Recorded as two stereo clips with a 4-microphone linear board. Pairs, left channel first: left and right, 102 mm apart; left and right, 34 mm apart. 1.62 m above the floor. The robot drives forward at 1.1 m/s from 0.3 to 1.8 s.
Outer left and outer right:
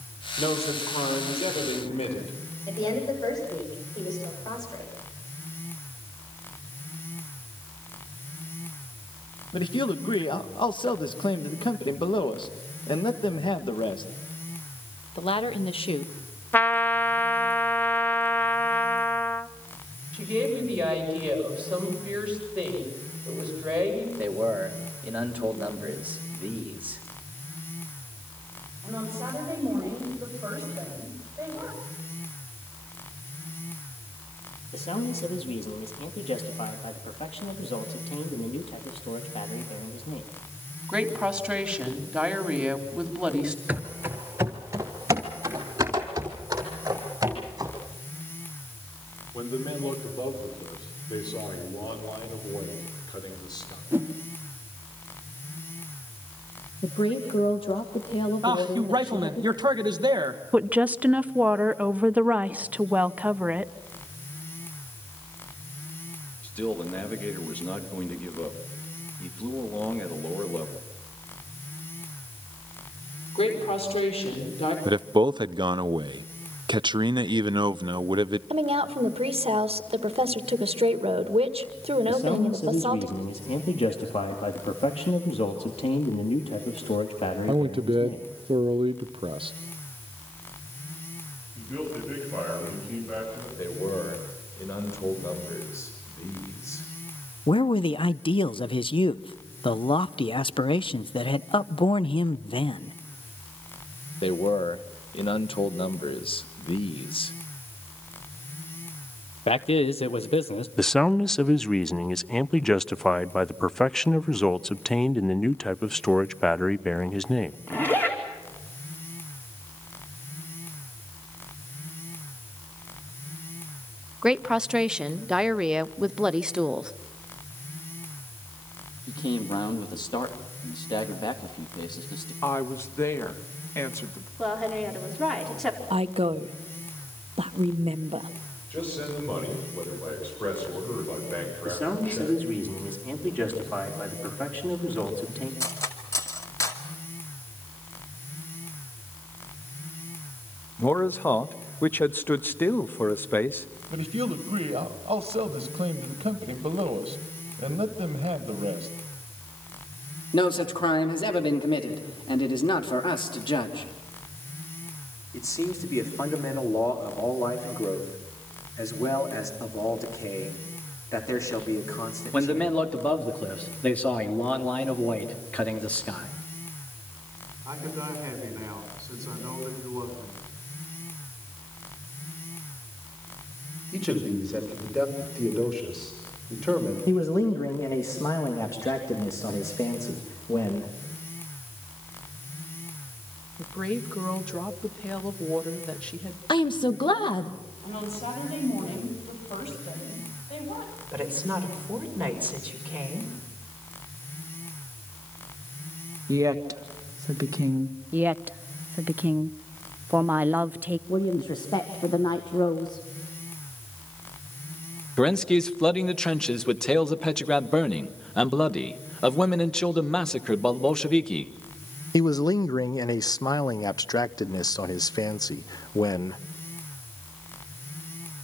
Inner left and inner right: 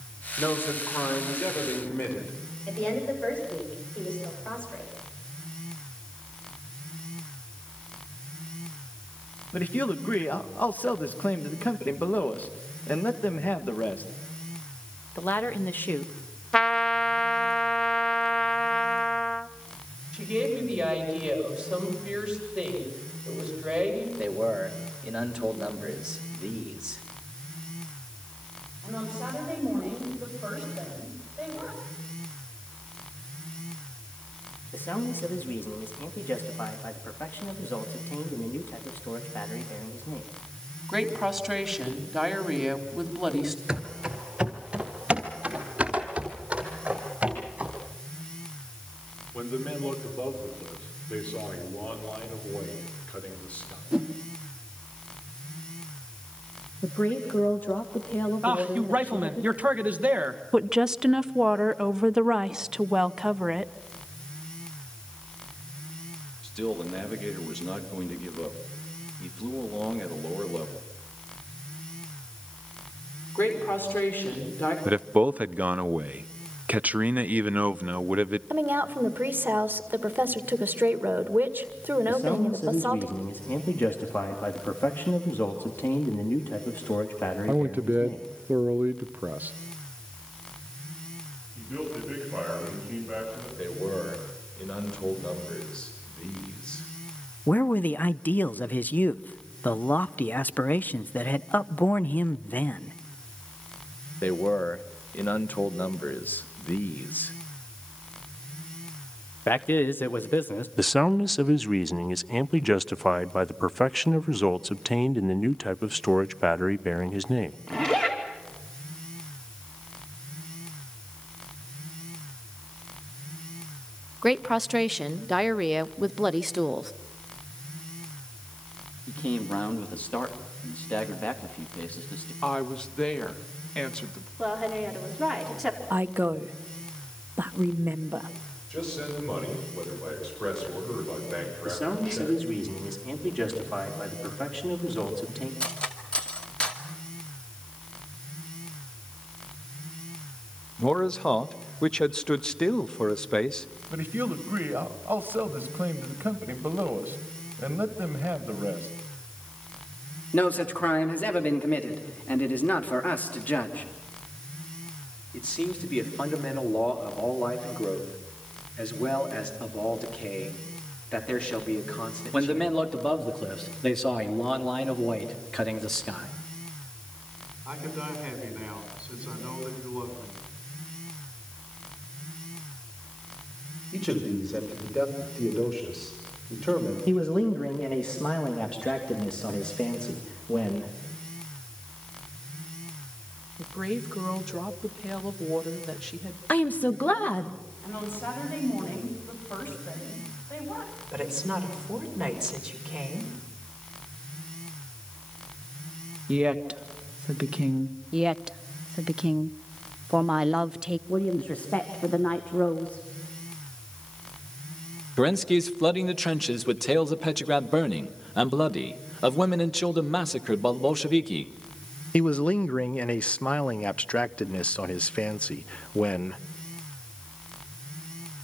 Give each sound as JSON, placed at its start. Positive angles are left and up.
{"t": 0.4, "sound": "a man speaking", "side_deg": 75, "distance_m": 6.0}
{"t": 2.7, "sound": "a woman speaking", "side_deg": 40, "distance_m": 8.0}
{"t": 9.5, "sound": "a man speaking", "side_deg": 55, "distance_m": 1.8}
{"t": 15.2, "sound": "a woman speaking", "side_deg": 65, "distance_m": 1.3}
{"t": 16.5, "sound": "a trumpet", "side_deg": 20, "distance_m": 0.9}
{"t": 20.1, "sound": "a woman speaking", "side_deg": -15, "distance_m": 8.5}
{"t": 24.2, "sound": "a man speaking", "side_deg": -15, "distance_m": 4.5}
{"t": 28.8, "sound": "a woman speaking", "side_deg": -25, "distance_m": 7.5}
{"t": 34.7, "sound": "a man speaking", "side_deg": 80, "distance_m": 3.5}
{"t": 40.9, "sound": "a woman speaking", "side_deg": -10, "distance_m": 3.5}
{"t": 43.7, "sound": "running footsteps", "side_deg": -15, "distance_m": 1.7}
{"t": 49.3, "sound": "a man speaking", "side_deg": 40, "distance_m": 5.5}
{"t": 53.9, "sound": "a whoosh", "side_deg": -20, "distance_m": 1.2}
{"t": 56.8, "sound": "a woman speaking", "side_deg": 60, "distance_m": 2.0}
{"t": 58.4, "sound": "a man speaking", "side_deg": -45, "distance_m": 1.7}
{"t": 60.5, "sound": "a woman speaking", "side_deg": -15, "distance_m": 0.8}
{"t": 66.4, "sound": "a man speaking", "side_deg": 15, "distance_m": 3.0}
{"t": 73.3, "sound": "a woman speaking", "side_deg": 75, "distance_m": 5.5}
{"t": 74.8, "sound": "a man speaking", "side_deg": -50, "distance_m": 0.5}
{"t": 78.5, "sound": "a woman speaking", "side_deg": -75, "distance_m": 1.9}
{"t": 82.1, "sound": "a man speaking", "side_deg": 75, "distance_m": 2.0}
{"t": 87.5, "sound": "a man speaking", "side_deg": -60, "distance_m": 0.7}
{"t": 91.5, "sound": "a man speaking", "side_deg": 10, "distance_m": 8.5}
{"t": 93.6, "sound": "a man speaking", "side_deg": 25, "distance_m": 5.5}
{"t": 97.5, "sound": "a man speaking", "side_deg": 60, "distance_m": 0.7}
{"t": 104.2, "sound": "a man speaking", "side_deg": 60, "distance_m": 1.1}
{"t": 109.5, "sound": "a man speaking", "side_deg": 75, "distance_m": 1.1}
{"t": 110.8, "sound": "a man speaking", "side_deg": 5, "distance_m": 0.5}
{"t": 117.7, "sound": "a zipper", "side_deg": 20, "distance_m": 4.5}
{"t": 124.2, "sound": "a woman speaking", "side_deg": -5, "distance_m": 0.7}
{"t": 129.1, "sound": "a man speaking", "side_deg": 45, "distance_m": 2.5}
{"t": 132.4, "sound": "a woman speaking", "side_deg": 25, "distance_m": 1.6}
{"t": 134.4, "sound": "a woman speaking", "side_deg": 5, "distance_m": 4.5}
{"t": 135.9, "sound": "a woman speaking", "side_deg": -75, "distance_m": 1.3}
{"t": 138.7, "sound": "a man speaking", "side_deg": 15, "distance_m": 8.0}
{"t": 141.6, "sound": "a man speaking", "side_deg": 15, "distance_m": 4.5}
{"t": 145.6, "sound": "cutlery clinking", "side_deg": 30, "distance_m": 2.5}
{"t": 150.8, "sound": "a man speaking", "side_deg": 20, "distance_m": 0.9}
{"t": 153.9, "sound": "a man speaking", "side_deg": -75, "distance_m": 2.0}
{"t": 160.3, "sound": "a man speaking", "side_deg": 50, "distance_m": 3.0}
{"t": 165.3, "sound": "a man speaking", "side_deg": 30, "distance_m": 4.0}
{"t": 172.3, "sound": "a man speaking", "side_deg": 15, "distance_m": 3.0}
{"t": 177.7, "sound": "a man speaking", "side_deg": -30, "distance_m": 7.5}
{"t": 183.9, "sound": "a man speaking", "side_deg": 0, "distance_m": 3.5}
{"t": 187.1, "sound": "a man speaking", "side_deg": 30, "distance_m": 2.5}
{"t": 193.6, "sound": "a woman speaking", "side_deg": 10, "distance_m": 2.0}
{"t": 196.5, "sound": "a woman speaking", "side_deg": 50, "distance_m": 1.8}
{"t": 197.8, "sound": "a woman speaking", "side_deg": 85, "distance_m": 8.5}
{"t": 201.1, "sound": "a woman speaking", "side_deg": -15, "distance_m": 5.5}
{"t": 206.3, "sound": "a woman speaking", "side_deg": -35, "distance_m": 1.4}
{"t": 208.1, "sound": "a woman speaking", "side_deg": -20, "distance_m": 0.6}
{"t": 211.1, "sound": "a woman speaking", "side_deg": 45, "distance_m": 1.6}
{"t": 215.2, "sound": "a man speaking", "side_deg": 5, "distance_m": 1.1}
{"t": 222.1, "sound": "a man speaking", "side_deg": 40, "distance_m": 0.6}